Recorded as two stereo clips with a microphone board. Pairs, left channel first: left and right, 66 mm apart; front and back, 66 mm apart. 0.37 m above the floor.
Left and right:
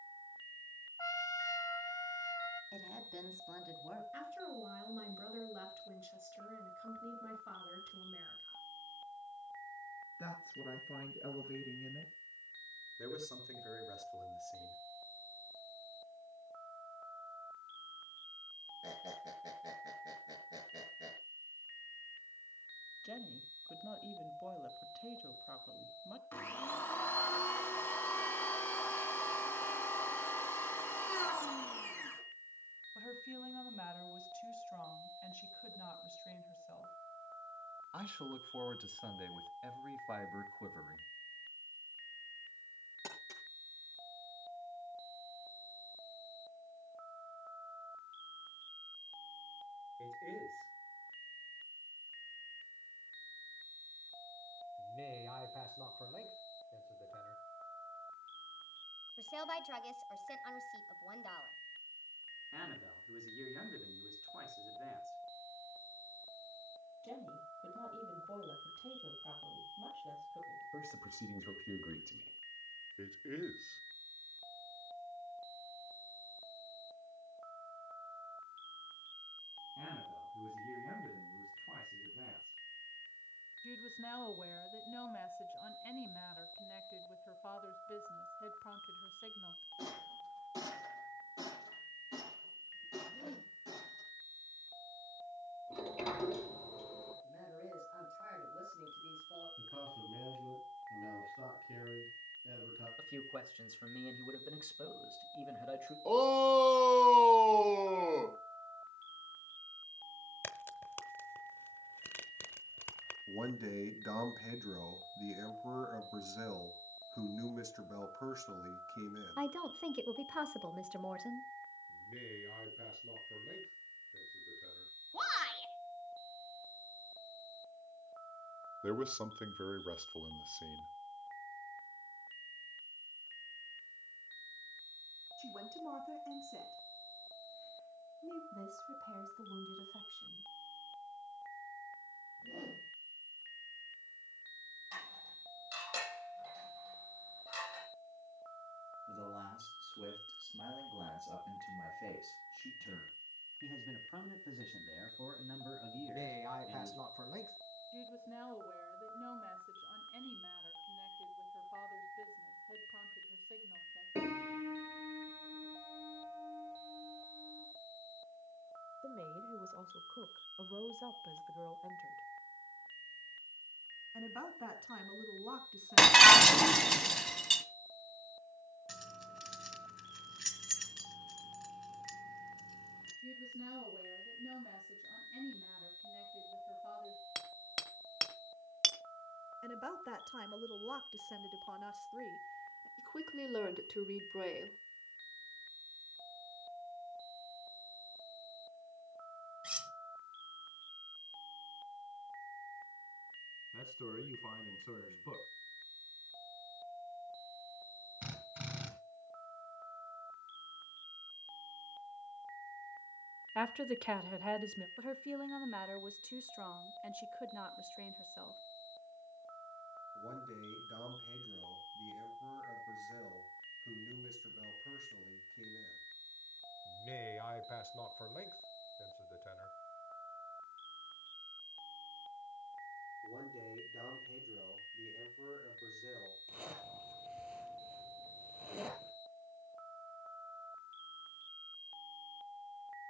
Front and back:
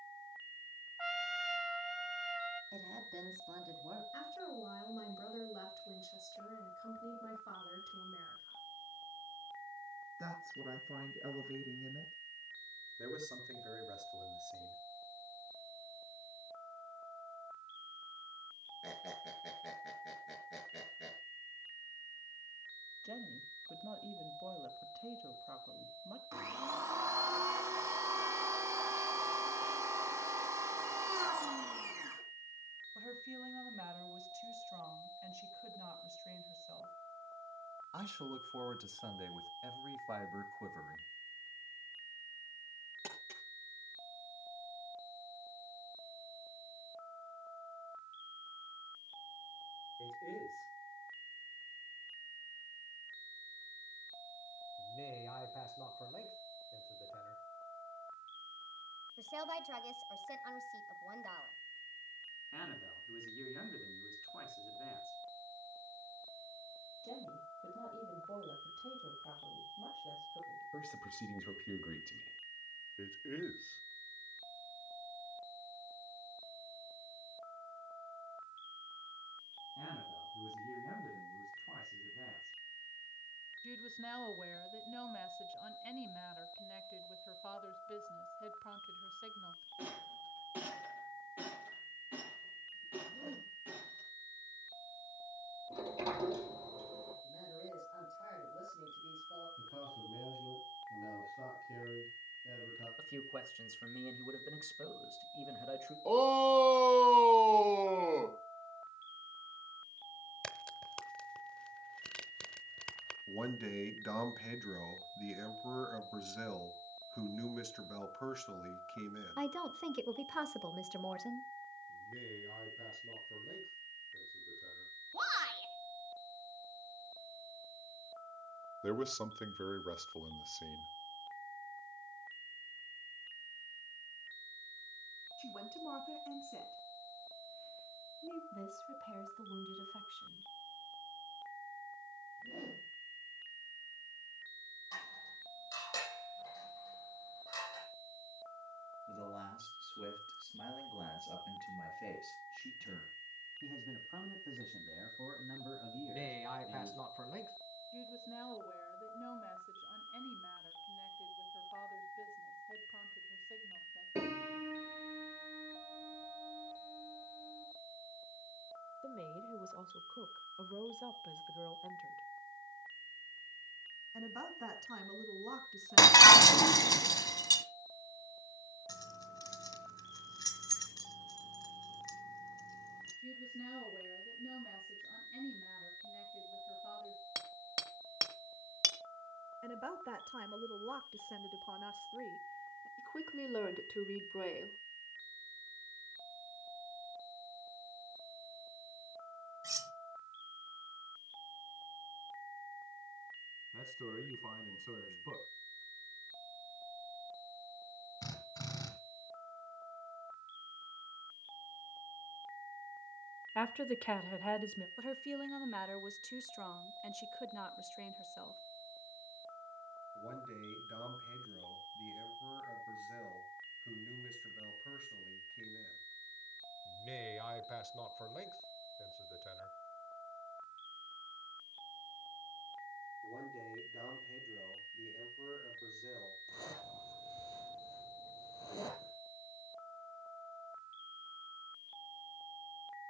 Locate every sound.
1.0 s a trumpet: 90° left, 0.8 m
2.7 s a woman speaking: 175° left, 2.5 m
4.1 s a woman speaking: 35° right, 6 m
10.2 s a woman speaking: 150° left, 4 m
13.0 s a man speaking: 175° right, 5 m
18.8 s a squeak: 90° right, 5 m
23.0 s a woman speaking: straight behind, 1.5 m
26.3 s a blender: 150° left, 3 m
33.0 s a woman speaking: 155° left, 2.5 m
37.9 s a man speaking: 155° right, 1.7 m
43.0 s crumpling: 130° right, 6 m
50.0 s a man speaking: 40° right, 6.5 m
54.8 s a man speaking: 35° right, 1.6 m
59.2 s a woman speaking: 175° left, 1.3 m
62.5 s a man speaking: 55° right, 5.5 m
67.0 s a woman speaking: 35° right, 8.5 m
70.7 s a man speaking: 65° right, 1.4 m
73.0 s a man speaking: 35° right, 1.1 m
79.8 s a man speaking: 30° right, 8.5 m
83.6 s a woman speaking: 65° left, 1.0 m
89.8 s a rattle: 115° right, 6.5 m
93.1 s a whoosh: 170° left, 0.9 m
95.7 s a sliding door: 170° right, 5 m
97.2 s a man speaking: 35° right, 8 m
99.6 s a man speaking: 30° right, 7.5 m
103.0 s a man speaking: 145° right, 1.8 m
106.0 s a shout: 150° right, 1.5 m
110.4 s a crack: 70° left, 0.8 m
113.3 s a man speaking: 90° right, 1.8 m
119.4 s a woman speaking: 100° right, 0.9 m
121.9 s a man speaking: 25° right, 8 m
125.1 s a shout: 170° right, 3 m
128.8 s a man speaking: 90° right, 1.0 m
135.4 s a woman speaking: 60° right, 4.5 m
138.5 s a woman speaking: 90° right, 3.5 m
142.4 s a whoosh: 55° right, 10 m
144.9 s dishes clattering: 35° right, 10 m
149.1 s a man speaking: 75° right, 6.5 m
153.6 s a man speaking: 175° right, 2.0 m
156.0 s a man speaking: 110° right, 2.5 m
157.9 s a woman speaking: 45° right, 1.7 m
164.2 s a piano: 135° right, 3 m
169.0 s a woman speaking: 115° right, 1.0 m
174.1 s a woman speaking: 150° right, 3.5 m
176.0 s breaking glass: 5° left, 1.2 m
178.9 s keys jangling: 10° right, 2 m
183.2 s a woman speaking: 65° right, 7.5 m
187.3 s hammering: 170° left, 1.3 m
189.6 s a woman speaking: 170° right, 0.8 m
193.0 s a woman speaking: 20° right, 1.0 m
199.6 s cutlery clinking: 160° right, 0.7 m
203.7 s a man speaking: 155° left, 3.5 m
208.2 s a drill: 25° right, 3 m
213.6 s a woman speaking: 40° right, 0.9 m
215.0 s a woman speaking: 85° right, 0.9 m
220.2 s a man speaking: 105° right, 7 m
226.8 s a man speaking: 100° left, 1.0 m
233.2 s a man speaking: 50° right, 8 m
236.5 s a zipper: 15° right, 4 m